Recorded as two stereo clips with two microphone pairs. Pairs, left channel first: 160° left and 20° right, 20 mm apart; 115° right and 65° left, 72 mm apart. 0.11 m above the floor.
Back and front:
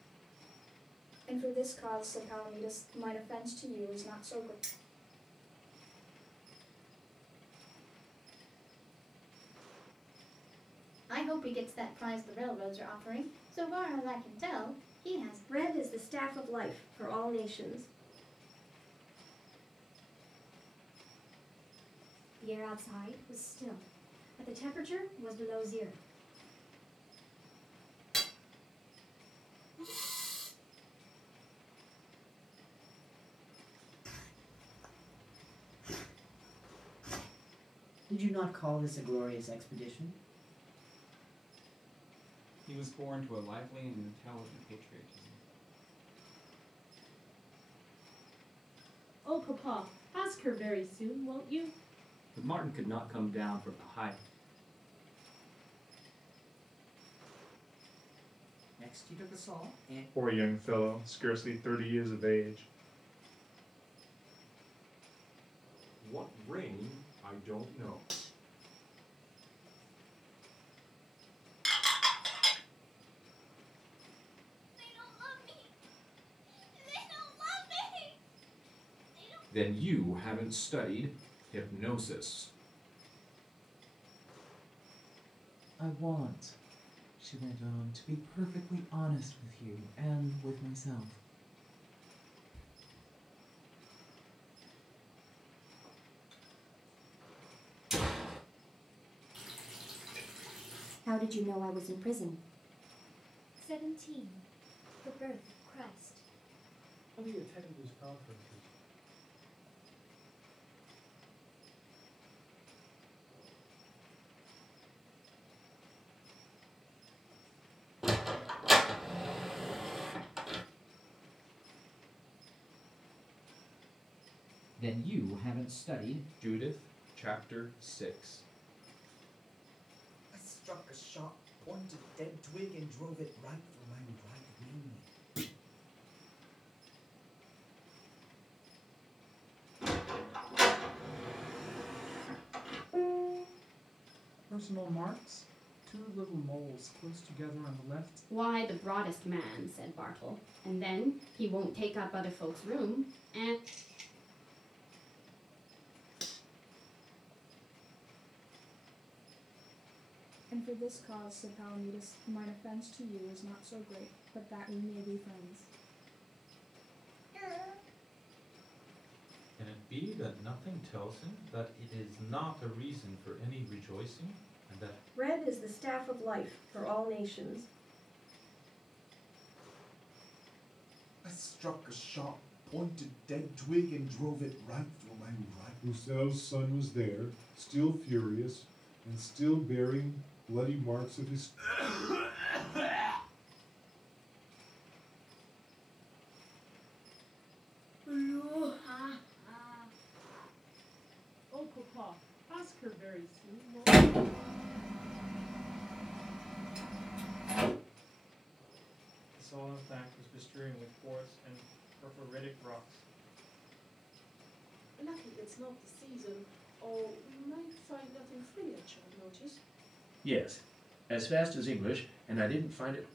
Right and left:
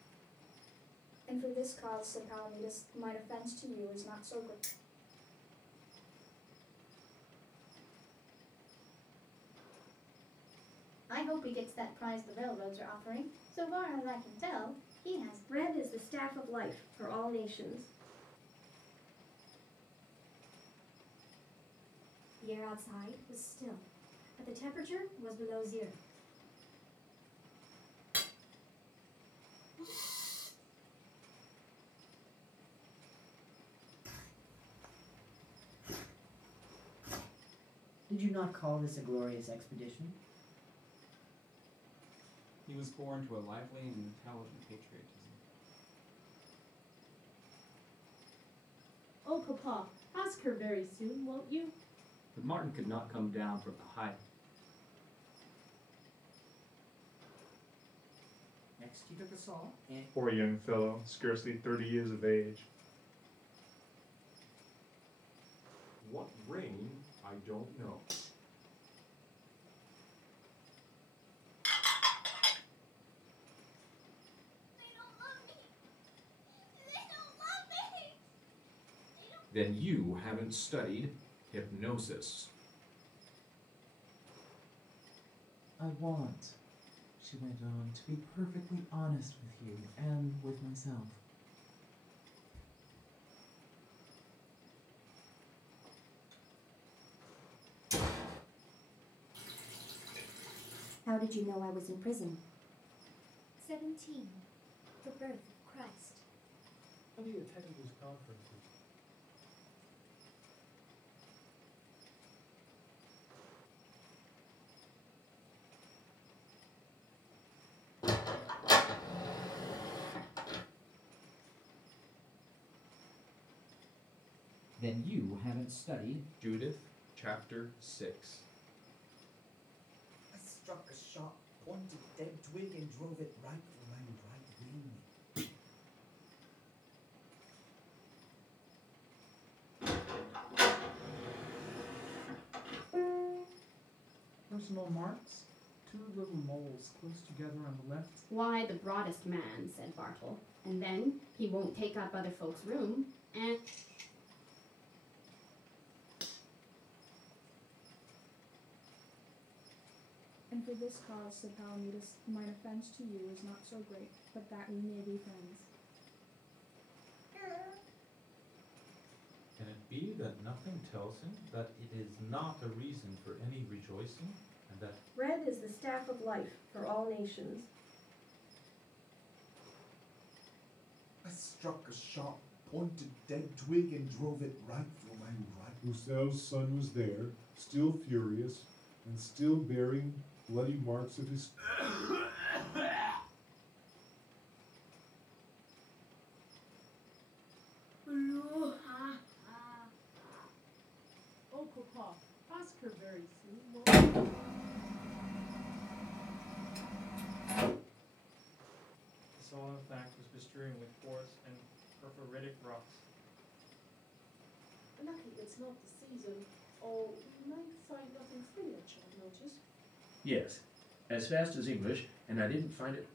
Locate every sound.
1.3 s a woman speaking: 120° right, 1.8 m
4.6 s keys jangling: 30° right, 0.9 m
11.1 s a woman speaking: 125° right, 1.6 m
15.5 s a woman speaking: 165° right, 1.2 m
22.4 s a woman speaking: 45° right, 1.9 m
28.1 s hammering: 100° left, 0.5 m
29.8 s breathing: 115° right, 0.7 m
34.0 s a whoosh: 130° left, 0.8 m
38.1 s a man speaking: 105° left, 1.3 m
42.7 s a man speaking: 45° left, 2.5 m
49.2 s a woman speaking: 110° right, 2 m
52.4 s a man speaking: 20° left, 1.1 m
58.8 s a man speaking: 55° left, 1.3 m
60.1 s a man speaking: 65° right, 1.3 m
66.0 s a man speaking: 115° right, 1.7 m
68.1 s cutlery clinking: 55° left, 1.8 m
71.7 s dishes clattering: 135° right, 0.7 m
74.8 s crying: 85° right, 0.8 m
79.5 s a man speaking: 130° left, 1.2 m
85.8 s a woman speaking: 140° right, 1.9 m
92.5 s a door slam: 45° left, 2.0 m
99.3 s a running tap: 55° left, 1.9 m
101.1 s a woman speaking: 115° right, 1.2 m
103.6 s a woman speaking: 145° left, 1.5 m
107.2 s a man speaking: 50° right, 1.8 m
118.0 s a sliding door: 95° right, 0.5 m
124.8 s a man speaking: 120° left, 2 m
126.4 s a man speaking: 155° left, 1.2 m
130.3 s a man speaking: 110° left, 1.9 m
135.4 s a clunk: 25° left, 0.8 m
139.8 s a sliding door: 25° left, 1.5 m
142.9 s a piano: 130° left, 0.7 m
144.5 s a woman speaking: 145° right, 1.1 m
148.3 s a woman speaking: 90° right, 1.9 m
153.6 s a camera shutter: 65° right, 1.7 m
156.2 s cutlery clinking: 95° left, 0.8 m
160.5 s a woman speaking: 60° right, 1.2 m
167.3 s a child speaking: 25° left, 0.9 m
169.6 s a man speaking: 90° left, 2.0 m
175.2 s a woman speaking: 140° right, 1.2 m
181.2 s a man speaking: 160° right, 1.4 m
185.8 s a man speaking: 75° left, 1.9 m
191.6 s a cough: 110° left, 1.2 m
198.1 s laughter: 105° left, 1.4 m
201.5 s a woman speaking: 60° left, 1.4 m
203.9 s a door slam: 15° right, 1.6 m
209.4 s a man speaking: 45° right, 1.5 m
215.0 s a woman speaking: 125° right, 1.6 m
220.2 s a man speaking: 10° left, 1.8 m